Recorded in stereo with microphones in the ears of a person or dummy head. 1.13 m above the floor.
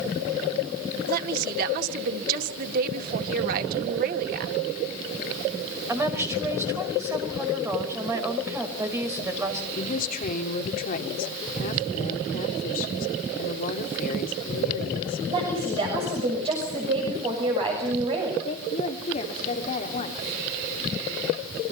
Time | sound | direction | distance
1.1 | a woman speaking | 50° right (ahead or behind) | 2 m
5.9 | a woman speaking | 15° right (ahead or behind) | 4 m
9.7 | a woman speaking | 45° left (ahead or behind) | 3 m
15.3 | a woman speaking | 35° right (ahead or behind) | 6.5 m
18.4 | a woman speaking | 35° left (ahead or behind) | 2.5 m